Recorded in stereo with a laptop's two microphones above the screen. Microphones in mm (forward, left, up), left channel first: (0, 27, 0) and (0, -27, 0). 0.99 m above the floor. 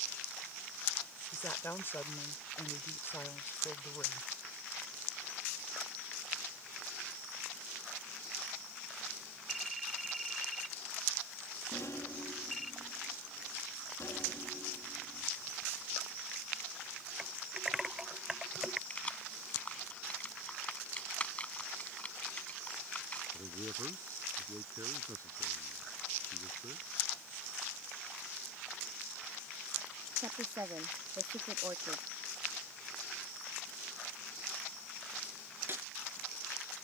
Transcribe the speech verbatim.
She sat down suddenly, and a deep silence filled the room. Reverse, the way carrying necessary. See this thing? Chapter seven, The Secret Orchid.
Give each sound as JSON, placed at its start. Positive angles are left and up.
{"t": 1.3, "sound": "a woman speaking", "side_deg": 50}
{"t": 9.5, "sound": "a phone ringing", "side_deg": 0}
{"t": 11.7, "sound": "a rattle", "side_deg": 65}
{"t": 17.2, "sound": "typing on a keyboard", "side_deg": -5}
{"t": 18.9, "sound": "keys jangling", "side_deg": 25}
{"t": 23.3, "sound": "a man speaking", "side_deg": -75}
{"t": 30.2, "sound": "a woman speaking", "side_deg": -75}
{"t": 35.7, "sound": "a snare drum", "side_deg": -45}